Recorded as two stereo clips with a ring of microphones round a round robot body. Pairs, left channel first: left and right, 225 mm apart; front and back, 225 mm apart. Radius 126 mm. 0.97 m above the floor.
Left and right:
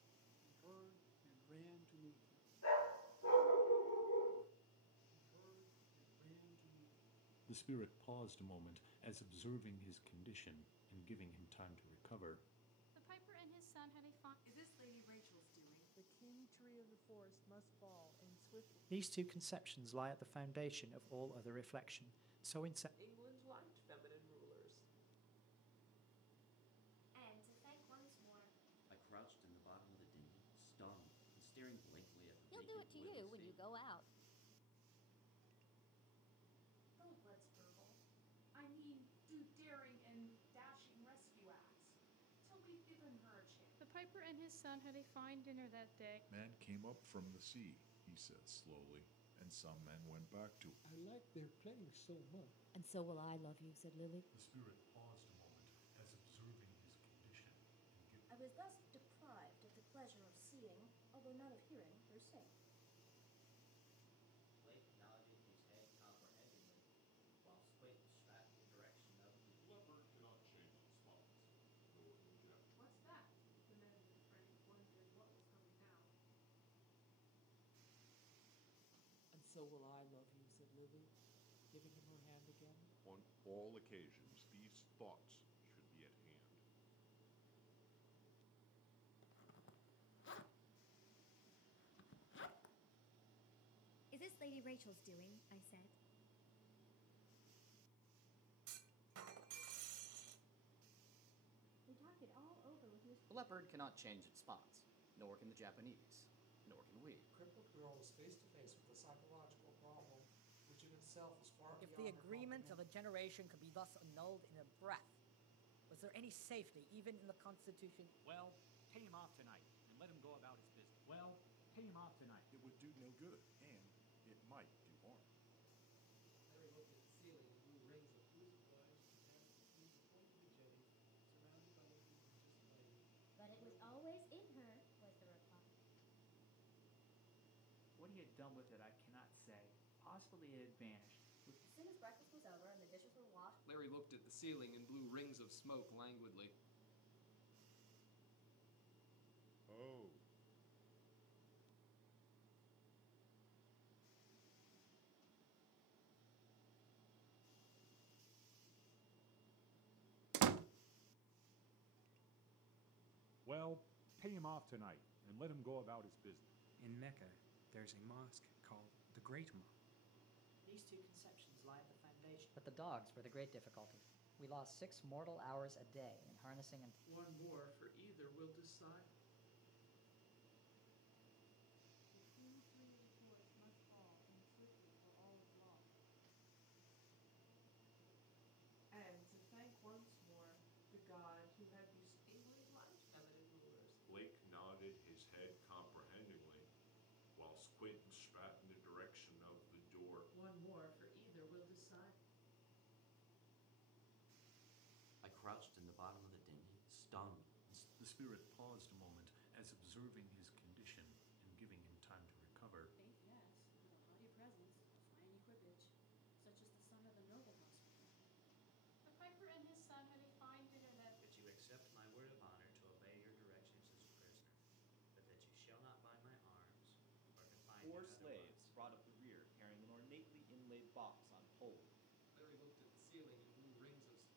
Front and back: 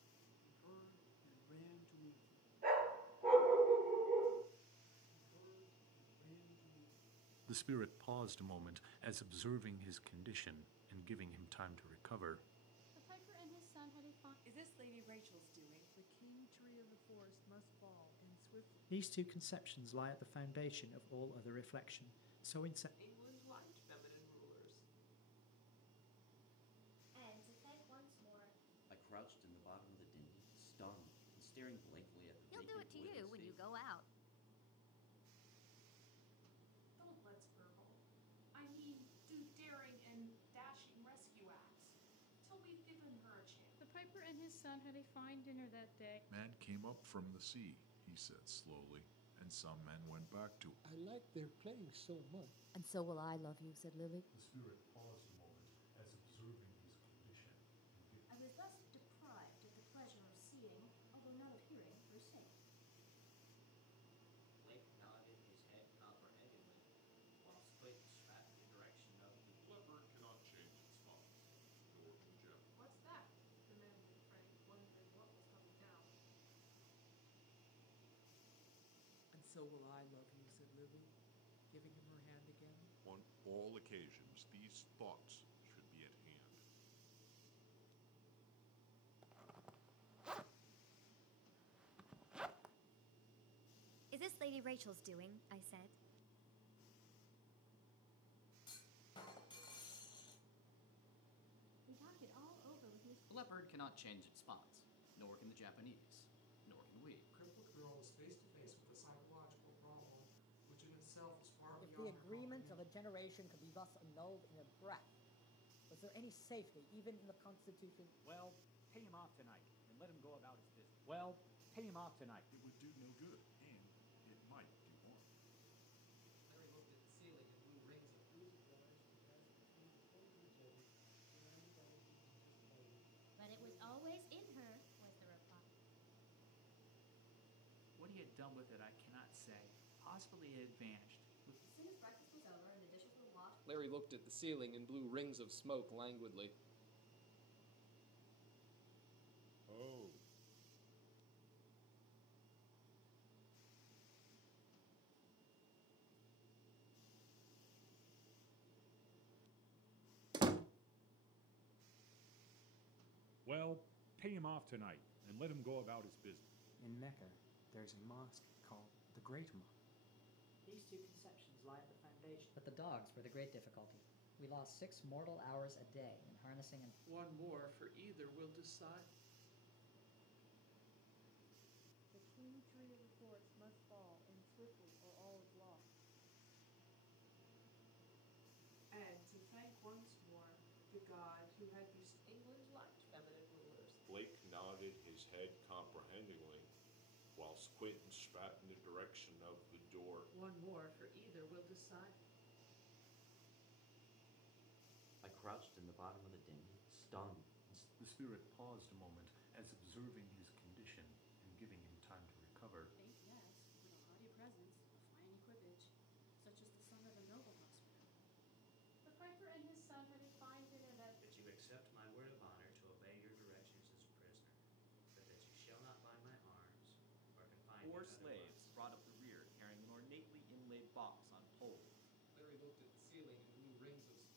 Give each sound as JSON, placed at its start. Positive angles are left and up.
{"t": 0.4, "sound": "a man speaking", "azimuth_deg": -15, "distance_m": 1.9}
{"t": 2.6, "sound": "a dog barking", "azimuth_deg": 130, "distance_m": 7.0}
{"t": 5.1, "sound": "a man speaking", "azimuth_deg": -55, "distance_m": 3.0}
{"t": 7.5, "sound": "a man speaking", "azimuth_deg": 155, "distance_m": 0.7}
{"t": 12.9, "sound": "a woman speaking", "azimuth_deg": -105, "distance_m": 1.0}
{"t": 14.4, "sound": "a woman speaking", "azimuth_deg": 120, "distance_m": 2.0}
{"t": 16.0, "sound": "a woman speaking", "azimuth_deg": 15, "distance_m": 1.2}
{"t": 18.9, "sound": "a man speaking", "azimuth_deg": 0, "distance_m": 0.9}
{"t": 23.0, "sound": "a woman speaking", "azimuth_deg": -15, "distance_m": 3.0}
{"t": 27.1, "sound": "a woman speaking", "azimuth_deg": -110, "distance_m": 5.5}
{"t": 28.9, "sound": "a man speaking", "azimuth_deg": 50, "distance_m": 2.0}
{"t": 32.5, "sound": "a woman speaking", "azimuth_deg": 20, "distance_m": 0.6}
{"t": 37.0, "sound": "a woman speaking", "azimuth_deg": -170, "distance_m": 6.5}
{"t": 43.8, "sound": "a woman speaking", "azimuth_deg": -45, "distance_m": 0.9}
{"t": 46.3, "sound": "a man speaking", "azimuth_deg": -150, "distance_m": 0.8}
{"t": 50.8, "sound": "a man speaking", "azimuth_deg": 130, "distance_m": 1.0}
{"t": 52.7, "sound": "a woman speaking", "azimuth_deg": 60, "distance_m": 0.7}
{"t": 54.3, "sound": "a man speaking", "azimuth_deg": -75, "distance_m": 4.5}
{"t": 58.3, "sound": "a woman speaking", "azimuth_deg": -10, "distance_m": 5.5}
{"t": 64.6, "sound": "a man speaking", "azimuth_deg": -175, "distance_m": 6.0}
{"t": 69.6, "sound": "a man speaking", "azimuth_deg": 160, "distance_m": 3.0}
{"t": 72.8, "sound": "a woman speaking", "azimuth_deg": 175, "distance_m": 8.5}
{"t": 79.3, "sound": "a woman speaking", "azimuth_deg": 30, "distance_m": 1.5}
{"t": 83.0, "sound": "a man speaking", "azimuth_deg": 175, "distance_m": 0.8}
{"t": 89.2, "sound": "a zipper", "azimuth_deg": 95, "distance_m": 1.0}
{"t": 94.1, "sound": "a woman speaking", "azimuth_deg": 145, "distance_m": 0.6}
{"t": 98.7, "sound": "a clunk", "azimuth_deg": -75, "distance_m": 1.8}
{"t": 101.9, "sound": "a woman speaking", "azimuth_deg": -160, "distance_m": 1.4}
{"t": 103.3, "sound": "a man speaking", "azimuth_deg": -10, "distance_m": 1.3}
{"t": 107.3, "sound": "a woman speaking", "azimuth_deg": -25, "distance_m": 4.5}
{"t": 111.8, "sound": "a man speaking", "azimuth_deg": -75, "distance_m": 0.7}
{"t": 118.2, "sound": "a man speaking", "azimuth_deg": -80, "distance_m": 1.0}
{"t": 121.1, "sound": "a man speaking", "azimuth_deg": 90, "distance_m": 1.1}
{"t": 122.5, "sound": "a man speaking", "azimuth_deg": -10, "distance_m": 1.7}
{"t": 126.5, "sound": "a man speaking", "azimuth_deg": 170, "distance_m": 7.0}
{"t": 128.3, "sound": "a man speaking", "azimuth_deg": -70, "distance_m": 4.0}
{"t": 133.4, "sound": "a woman speaking", "azimuth_deg": 170, "distance_m": 1.2}
{"t": 138.0, "sound": "a man speaking", "azimuth_deg": 175, "distance_m": 1.7}
{"t": 141.6, "sound": "a woman speaking", "azimuth_deg": -15, "distance_m": 4.0}
{"t": 143.7, "sound": "a man speaking", "azimuth_deg": 110, "distance_m": 1.2}
{"t": 149.7, "sound": "a man speaking", "azimuth_deg": -175, "distance_m": 0.9}
{"t": 160.3, "sound": "a door slam", "azimuth_deg": -105, "distance_m": 0.7}
{"t": 163.5, "sound": "a man speaking", "azimuth_deg": -160, "distance_m": 0.5}
{"t": 166.8, "sound": "a man speaking", "azimuth_deg": -70, "distance_m": 1.0}
{"t": 170.7, "sound": "a man speaking", "azimuth_deg": -85, "distance_m": 3.0}
{"t": 172.6, "sound": "a man speaking", "azimuth_deg": 5, "distance_m": 1.0}
{"t": 177.1, "sound": "a woman speaking", "azimuth_deg": 130, "distance_m": 2.5}
{"t": 182.1, "sound": "a woman speaking", "azimuth_deg": 100, "distance_m": 1.6}
{"t": 188.9, "sound": "a woman speaking", "azimuth_deg": 175, "distance_m": 8.5}
{"t": 192.2, "sound": "a woman speaking", "azimuth_deg": 110, "distance_m": 4.5}
{"t": 194.1, "sound": "a man speaking", "azimuth_deg": 115, "distance_m": 2.5}
{"t": 200.3, "sound": "a woman speaking", "azimuth_deg": 130, "distance_m": 5.5}
{"t": 205.2, "sound": "a man speaking", "azimuth_deg": -95, "distance_m": 2.5}
{"t": 208.0, "sound": "a man speaking", "azimuth_deg": -100, "distance_m": 1.9}
{"t": 213.0, "sound": "a woman speaking", "azimuth_deg": 40, "distance_m": 3.0}
{"t": 219.1, "sound": "a woman speaking", "azimuth_deg": -100, "distance_m": 6.0}
{"t": 221.2, "sound": "a man speaking", "azimuth_deg": -135, "distance_m": 3.5}
{"t": 227.8, "sound": "a man speaking", "azimuth_deg": -150, "distance_m": 1.7}
{"t": 232.3, "sound": "a man speaking", "azimuth_deg": -125, "distance_m": 4.5}